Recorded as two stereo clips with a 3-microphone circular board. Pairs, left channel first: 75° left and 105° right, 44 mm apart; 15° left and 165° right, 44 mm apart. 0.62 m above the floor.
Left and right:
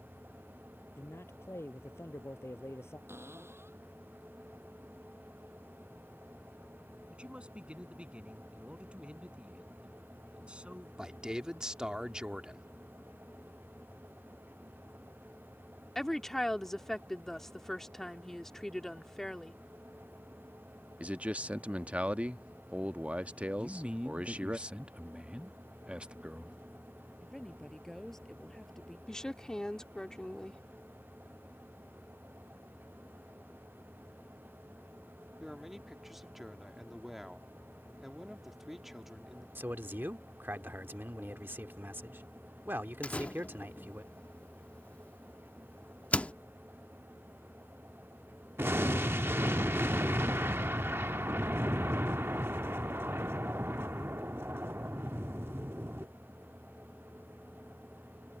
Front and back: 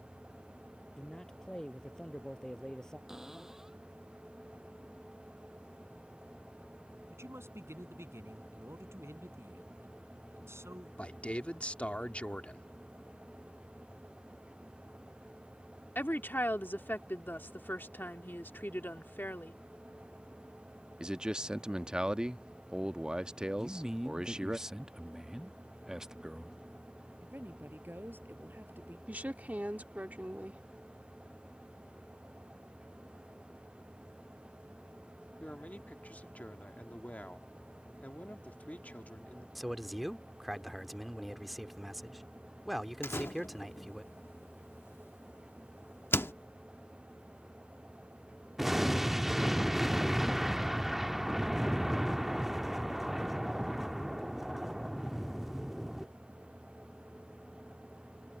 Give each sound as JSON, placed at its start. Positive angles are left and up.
{"t": 1.0, "sound": "a man speaking", "azimuth_deg": 90}
{"t": 3.1, "sound": "a cupboard door", "azimuth_deg": -85}
{"t": 7.1, "sound": "a man speaking", "azimuth_deg": -170}
{"t": 11.0, "sound": "a man speaking", "azimuth_deg": -35}
{"t": 15.9, "sound": "a woman speaking", "azimuth_deg": -5}
{"t": 21.0, "sound": "a man speaking", "azimuth_deg": -115}
{"t": 23.6, "sound": "a man speaking", "azimuth_deg": -110}
{"t": 27.2, "sound": "a woman speaking", "azimuth_deg": 155}
{"t": 29.1, "sound": "a woman speaking", "azimuth_deg": 145}
{"t": 35.4, "sound": "a man speaking", "azimuth_deg": -20}
{"t": 39.5, "sound": "a man speaking", "azimuth_deg": -75}
{"t": 43.0, "sound": "a door slam", "azimuth_deg": 20}
{"t": 48.6, "sound": "an explosion", "azimuth_deg": -80}